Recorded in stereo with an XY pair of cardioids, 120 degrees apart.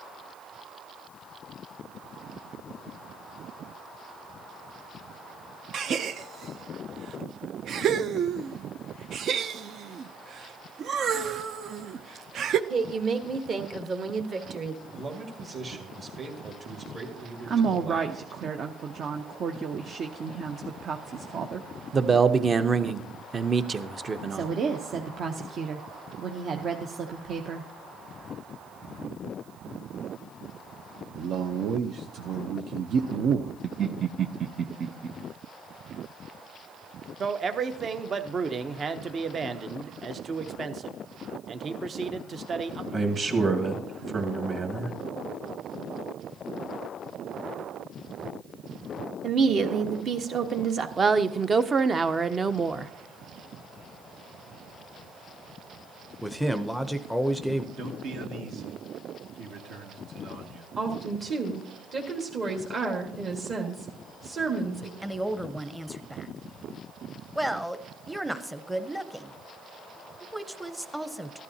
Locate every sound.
5.7 s a gasp: 50° right, 0.5 m
12.7 s a woman speaking: 40° right, 1.3 m
14.9 s a man speaking: 40° right, 1.8 m
17.5 s a woman speaking: 45° right, 0.7 m
21.9 s a man speaking: 30° right, 0.7 m
24.3 s a woman speaking: 45° right, 0.8 m
31.1 s a man speaking: 60° right, 0.7 m
33.6 s laughter: 35° right, 0.5 m
37.2 s a man speaking: 35° right, 0.7 m
42.9 s a man speaking: 30° right, 1.7 m
49.2 s a woman speaking: 50° right, 1.2 m
51.0 s a woman speaking: 25° right, 0.6 m
56.2 s a man speaking: 5° left, 0.6 m
57.8 s a man speaking: 70° right, 1.8 m
60.8 s a woman speaking: 40° right, 1.6 m
65.0 s a woman speaking: straight ahead, 0.8 m